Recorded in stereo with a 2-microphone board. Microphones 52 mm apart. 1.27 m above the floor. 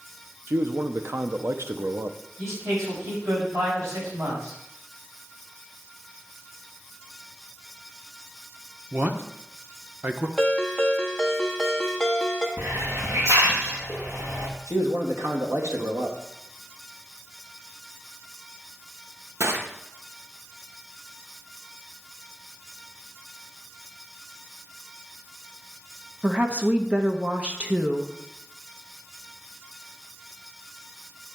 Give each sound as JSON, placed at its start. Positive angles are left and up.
{"t": 0.5, "sound": "a man speaking", "side_deg": -55, "distance_m": 0.8}
{"t": 2.4, "sound": "a man speaking", "side_deg": -70, "distance_m": 5.5}
{"t": 8.9, "sound": "a man speaking", "side_deg": -35, "distance_m": 0.9}
{"t": 10.4, "sound": "a ringtone", "side_deg": 10, "distance_m": 1.3}
{"t": 12.6, "sound": "a hiss", "side_deg": -85, "distance_m": 1.8}
{"t": 14.7, "sound": "a man speaking", "side_deg": -80, "distance_m": 1.7}
{"t": 19.4, "sound": "crushing", "side_deg": -60, "distance_m": 1.3}
{"t": 26.2, "sound": "a woman speaking", "side_deg": -25, "distance_m": 0.9}